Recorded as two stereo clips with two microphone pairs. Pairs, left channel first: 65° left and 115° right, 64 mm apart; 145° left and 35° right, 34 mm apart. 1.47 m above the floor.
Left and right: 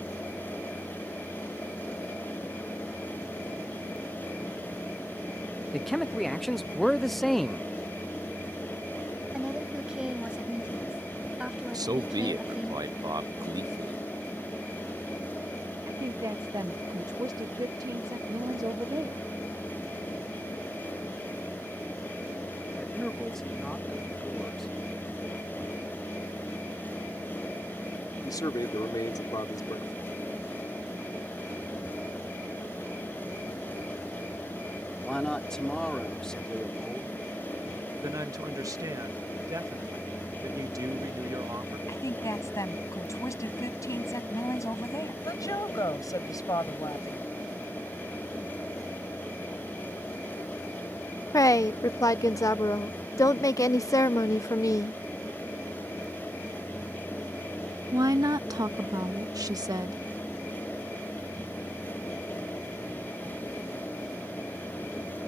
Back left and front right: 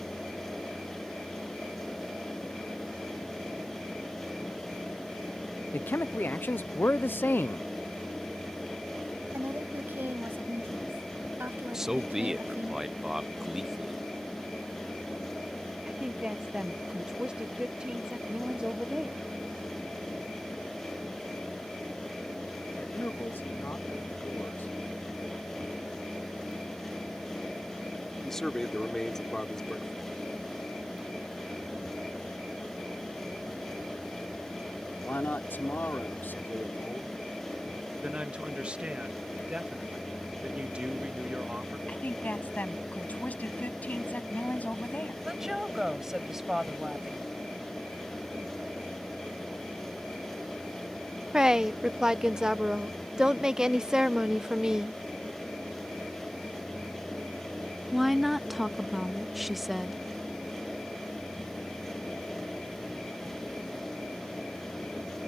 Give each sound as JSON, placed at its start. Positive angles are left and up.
{"t": 5.7, "sound": "a man speaking", "azimuth_deg": 155}
{"t": 9.3, "sound": "a woman speaking", "azimuth_deg": -35}
{"t": 11.7, "sound": "a man speaking", "azimuth_deg": -110}
{"t": 15.9, "sound": "a woman speaking", "azimuth_deg": -95}
{"t": 22.8, "sound": "a man speaking", "azimuth_deg": 150}
{"t": 28.2, "sound": "a man speaking", "azimuth_deg": 70}
{"t": 35.0, "sound": "a man speaking", "azimuth_deg": 145}
{"t": 38.0, "sound": "a man speaking", "azimuth_deg": -90}
{"t": 41.9, "sound": "a woman speaking", "azimuth_deg": 105}
{"t": 45.2, "sound": "a woman speaking", "azimuth_deg": 45}
{"t": 51.3, "sound": "a woman speaking", "azimuth_deg": 35}
{"t": 57.9, "sound": "a woman speaking", "azimuth_deg": -120}